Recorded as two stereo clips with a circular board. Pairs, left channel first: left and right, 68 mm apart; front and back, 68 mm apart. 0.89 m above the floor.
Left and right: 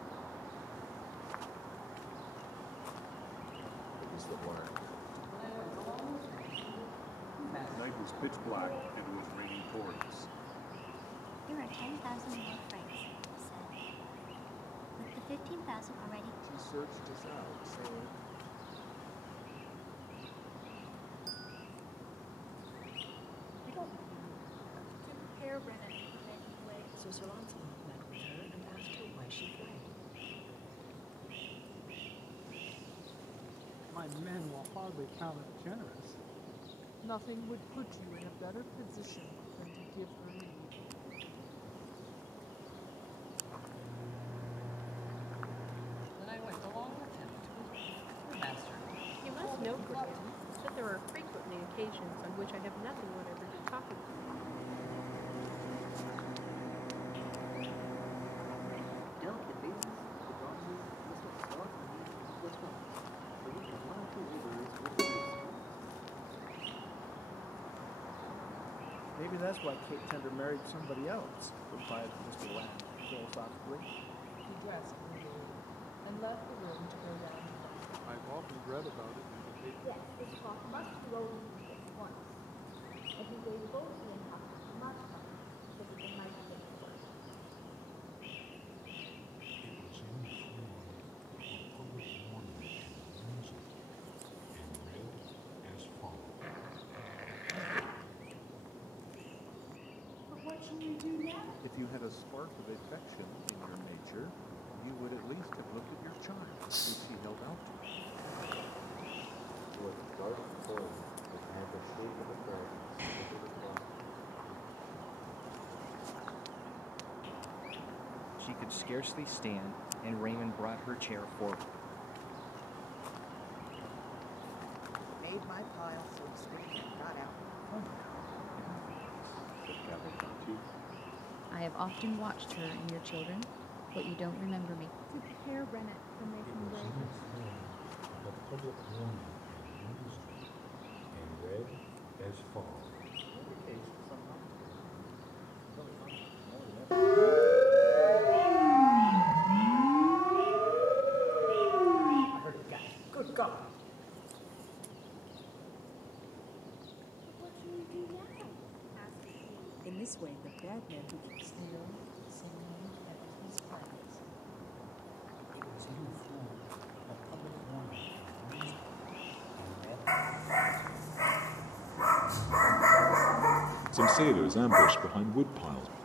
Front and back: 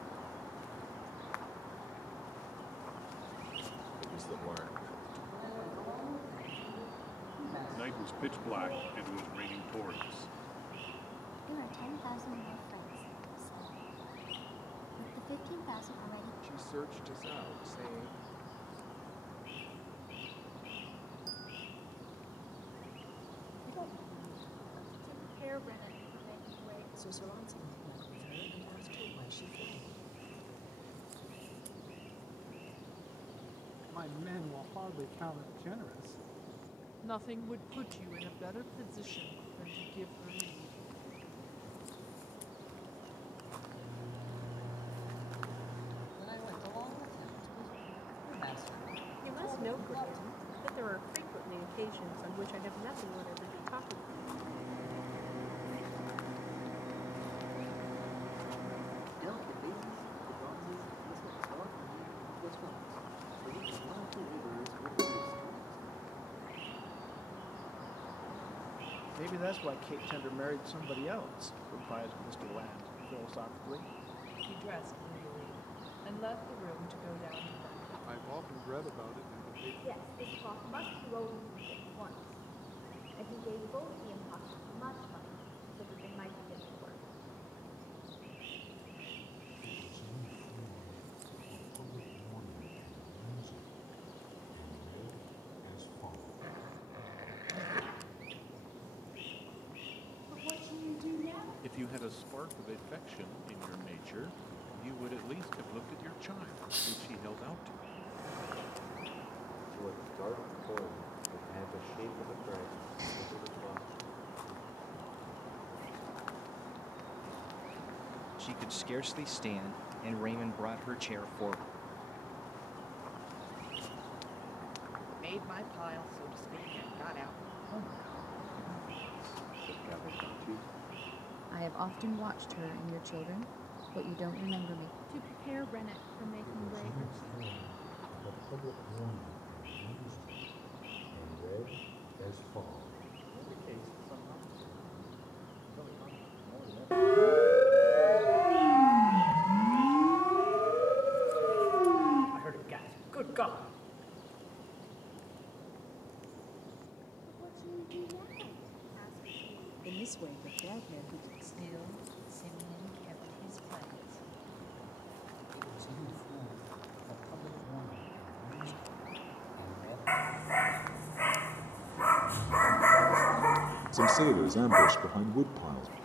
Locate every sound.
4.0 s a man speaking: 85° left, 3.5 m
5.3 s a man speaking: 165° left, 5.5 m
7.7 s a man speaking: 75° left, 1.9 m
11.5 s a woman speaking: 5° left, 2 m
16.4 s a woman speaking: 100° left, 1.1 m
21.3 s a bell: straight ahead, 1.1 m
23.7 s a woman speaking: 15° left, 2 m
25.0 s a woman speaking: 150° left, 4 m
27.0 s a woman speaking: 15° left, 2 m
33.9 s a man speaking: 150° right, 0.7 m
37.0 s a woman speaking: 85° left, 0.5 m
43.5 s a microwave: 160° right, 2 m
46.2 s a man speaking: 20° left, 5 m
49.2 s a woman speaking: 150° right, 1.0 m
54.1 s a microwave: 135° left, 1.6 m
59.1 s a man speaking: 155° left, 3 m
65.0 s a guitar: 175° left, 1.7 m
69.2 s a man speaking: 115° left, 1.0 m
74.5 s a woman speaking: 85° left, 4 m
78.1 s a man speaking: 120° right, 0.6 m
79.8 s a woman speaking: 90° left, 3.5 m
89.6 s a man speaking: 15° left, 3.5 m
96.4 s a zipper: 175° right, 3 m
100.3 s a woman speaking: 150° left, 6.5 m
101.6 s a man speaking: 90° left, 0.5 m
106.7 s a hiss: 115° left, 2 m
108.0 s a whoosh: 135° left, 3.5 m
109.6 s a man speaking: 75° left, 3 m
113.0 s an explosion: 155° right, 2.5 m
118.4 s a man speaking: 100° left, 0.5 m
125.2 s a woman speaking: 110° left, 0.8 m
127.7 s a man speaking: 145° left, 1.4 m
131.5 s a woman speaking: 160° left, 0.6 m
135.1 s a woman speaking: 85° left, 0.6 m
136.4 s a man speaking: 30° left, 3 m
143.3 s a man speaking: 150° left, 4 m
146.9 s a siren: 60° left, 3.5 m; by 152.2 s 55° left, 8.5 m
152.3 s a man speaking: 85° left, 4.5 m
157.3 s a woman speaking: 30° left, 2.5 m
159.8 s a woman speaking: 35° left, 1.0 m
161.4 s a woman speaking: 85° left, 6.5 m
165.5 s a man speaking: 45° left, 4 m
170.1 s a dog barking: 55° left, 1.6 m
173.9 s a man speaking: 165° right, 1.0 m